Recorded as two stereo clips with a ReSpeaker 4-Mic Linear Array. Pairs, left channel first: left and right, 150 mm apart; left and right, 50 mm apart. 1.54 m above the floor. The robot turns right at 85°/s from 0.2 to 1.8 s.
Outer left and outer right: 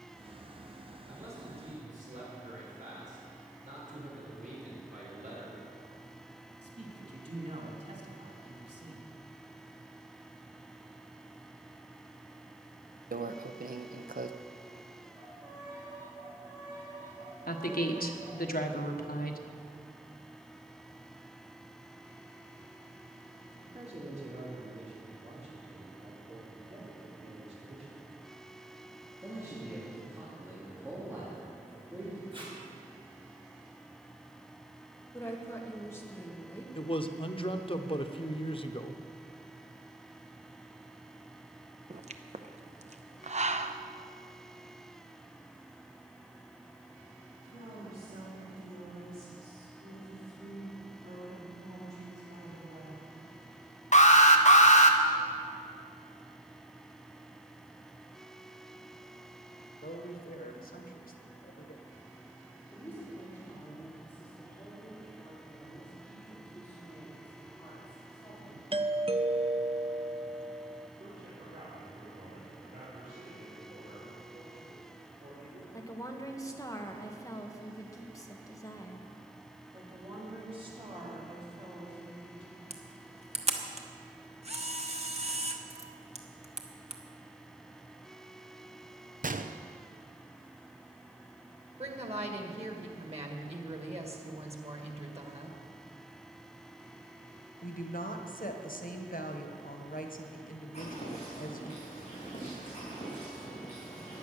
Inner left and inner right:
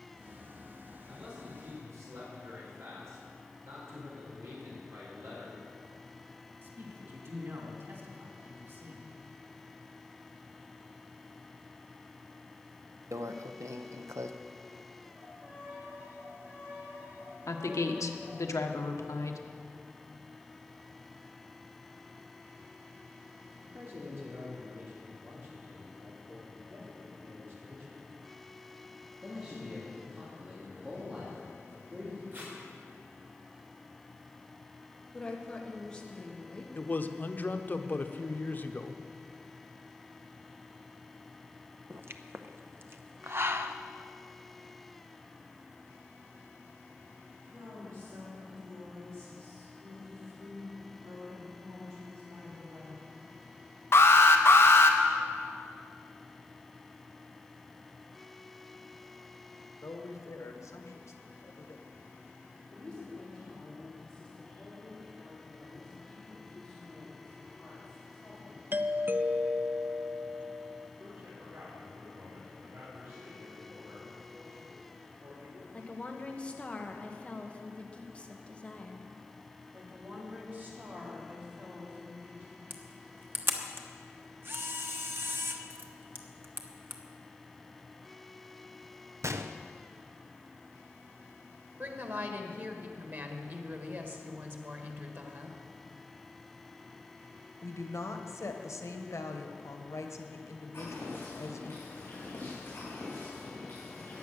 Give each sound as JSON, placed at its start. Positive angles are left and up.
{"t": 1.1, "sound": "a man speaking", "azimuth_deg": 180, "distance_m": 4.5}
{"t": 6.6, "sound": "a man speaking", "side_deg": -50, "distance_m": 3.0}
{"t": 13.1, "sound": "a microwave", "side_deg": -75, "distance_m": 0.6}
{"t": 15.2, "sound": "a violin", "side_deg": -25, "distance_m": 6.5}
{"t": 17.5, "sound": "a woman speaking", "side_deg": 85, "distance_m": 1.3}
{"t": 23.6, "sound": "a man speaking", "side_deg": -50, "distance_m": 3.5}
{"t": 29.2, "sound": "a man speaking", "side_deg": -15, "distance_m": 3.0}
{"t": 32.3, "sound": "tape being pulled", "side_deg": -35, "distance_m": 3.5}
{"t": 35.1, "sound": "a woman speaking", "side_deg": 15, "distance_m": 1.9}
{"t": 36.8, "sound": "a man speaking", "side_deg": 35, "distance_m": 0.8}
{"t": 41.9, "sound": "a pop", "side_deg": -50, "distance_m": 0.7}
{"t": 47.4, "sound": "a woman speaking", "side_deg": -85, "distance_m": 4.5}
{"t": 53.9, "sound": "an alarm", "side_deg": 55, "distance_m": 1.1}
{"t": 59.8, "sound": "a man speaking", "side_deg": 90, "distance_m": 1.5}
{"t": 62.7, "sound": "a woman speaking", "side_deg": 15, "distance_m": 3.5}
{"t": 68.7, "sound": "a doorbell", "side_deg": -40, "distance_m": 0.5}
{"t": 71.0, "sound": "a man speaking", "side_deg": -75, "distance_m": 4.0}
{"t": 75.7, "sound": "a woman speaking", "side_deg": 20, "distance_m": 1.2}
{"t": 79.7, "sound": "a woman speaking", "side_deg": -40, "distance_m": 3.0}
{"t": 82.7, "sound": "a camera shutter", "side_deg": -45, "distance_m": 1.1}
{"t": 89.2, "sound": "a gunshot", "side_deg": -65, "distance_m": 0.6}
{"t": 91.8, "sound": "a woman speaking", "side_deg": -45, "distance_m": 1.7}
{"t": 97.6, "sound": "a woman speaking", "side_deg": 70, "distance_m": 1.3}
{"t": 100.7, "sound": "footsteps", "side_deg": 45, "distance_m": 6.0}